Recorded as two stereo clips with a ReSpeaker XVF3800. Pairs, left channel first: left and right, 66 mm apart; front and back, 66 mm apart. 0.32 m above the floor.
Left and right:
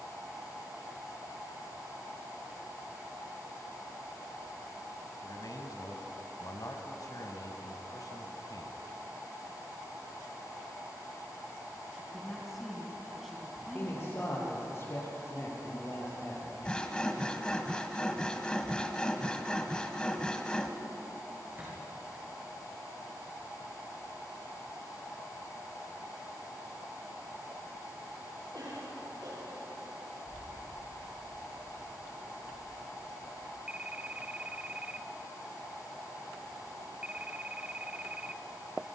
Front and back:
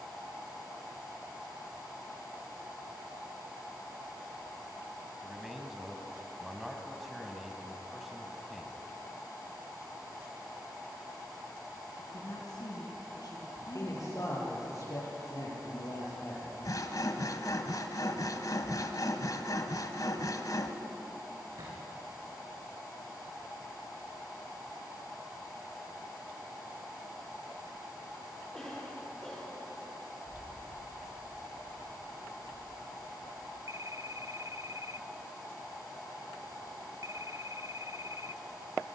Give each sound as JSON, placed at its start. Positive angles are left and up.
{"t": 5.2, "sound": "a man speaking", "azimuth_deg": 95, "distance_m": 2.5}
{"t": 11.9, "sound": "a woman speaking", "azimuth_deg": -5, "distance_m": 3.0}
{"t": 13.6, "sound": "a man speaking", "azimuth_deg": 40, "distance_m": 7.5}
{"t": 16.6, "sound": "sawing", "azimuth_deg": 15, "distance_m": 1.6}
{"t": 21.6, "sound": "a thud", "azimuth_deg": -150, "distance_m": 7.5}
{"t": 28.5, "sound": "a cough", "azimuth_deg": -85, "distance_m": 8.5}
{"t": 30.2, "sound": "keys jangling", "azimuth_deg": 60, "distance_m": 6.0}
{"t": 33.7, "sound": "a phone ringing", "azimuth_deg": -160, "distance_m": 0.9}